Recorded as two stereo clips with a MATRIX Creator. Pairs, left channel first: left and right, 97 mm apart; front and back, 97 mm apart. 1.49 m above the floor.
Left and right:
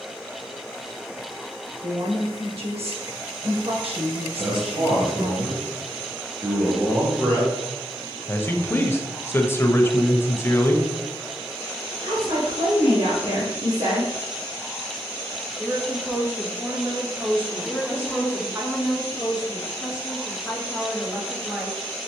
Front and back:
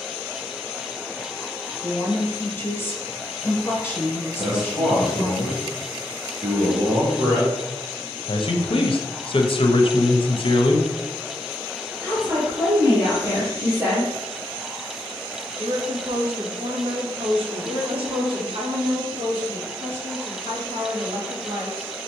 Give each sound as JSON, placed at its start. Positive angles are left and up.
{"t": 1.8, "sound": "a woman speaking", "azimuth_deg": -70, "distance_m": 1.1}
{"t": 4.4, "sound": "a man speaking", "azimuth_deg": -140, "distance_m": 1.1}
{"t": 8.3, "sound": "a man speaking", "azimuth_deg": 20, "distance_m": 0.6}
{"t": 12.0, "sound": "a woman speaking", "azimuth_deg": -110, "distance_m": 1.4}
{"t": 15.6, "sound": "a woman speaking", "azimuth_deg": -160, "distance_m": 0.9}
{"t": 17.6, "sound": "a woman speaking", "azimuth_deg": -170, "distance_m": 1.4}